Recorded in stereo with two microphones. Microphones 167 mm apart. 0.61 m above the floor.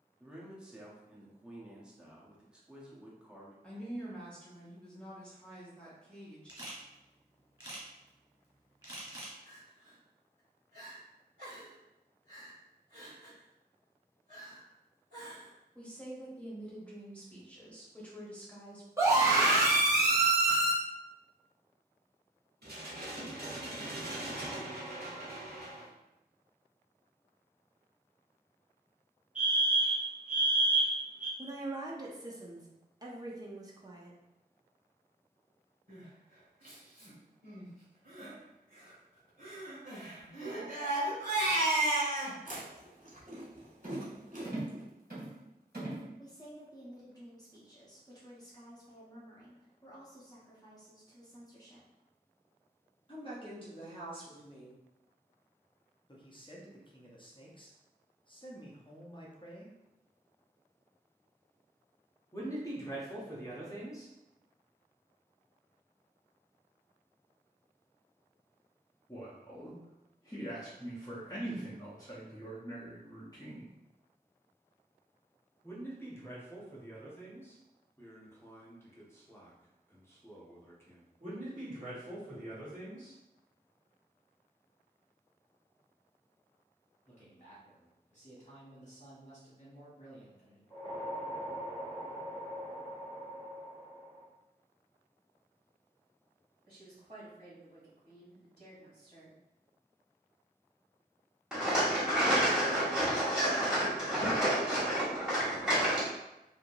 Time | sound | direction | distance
0.2 | a man speaking | 5° right (ahead or behind) | 0.7 m
3.6 | a woman speaking | 5° left (ahead or behind) | 1.1 m
6.5 | a camera shutter | 25° right (ahead or behind) | 1.6 m
9.4 | crying | 55° right (ahead or behind) | 1.7 m
15.8 | a woman speaking | 5° left (ahead or behind) | 0.9 m
19.0 | a scream | 20° right (ahead or behind) | 0.8 m
22.6 | dishes clattering | 75° right (ahead or behind) | 1.3 m
29.4 | a fire alarm | 5° right (ahead or behind) | 1.6 m
31.4 | a woman speaking | 25° right (ahead or behind) | 0.6 m
35.9 | crying | 60° right (ahead or behind) | 1.6 m
42.5 | chewing | 50° right (ahead or behind) | 1.1 m
43.8 | a rattle | 75° right (ahead or behind) | 1.8 m
46.2 | a woman speaking | 20° left (ahead or behind) | 0.8 m
53.1 | a woman speaking | 30° left (ahead or behind) | 0.9 m
56.1 | a man speaking | 30° left (ahead or behind) | 0.6 m
62.3 | a man speaking | 20° left (ahead or behind) | 0.8 m
69.1 | a man speaking | 20° left (ahead or behind) | 0.7 m
75.6 | a man speaking | 15° left (ahead or behind) | 0.9 m
78.0 | a man speaking | 15° left (ahead or behind) | 0.9 m
81.2 | a man speaking | 55° right (ahead or behind) | 1.7 m
87.1 | a man speaking | 45° left (ahead or behind) | 1.1 m
90.7 | a whoosh | 15° left (ahead or behind) | 1.1 m
96.7 | a woman speaking | 60° right (ahead or behind) | 1.9 m
101.5 | a rattle | 5° right (ahead or behind) | 1.3 m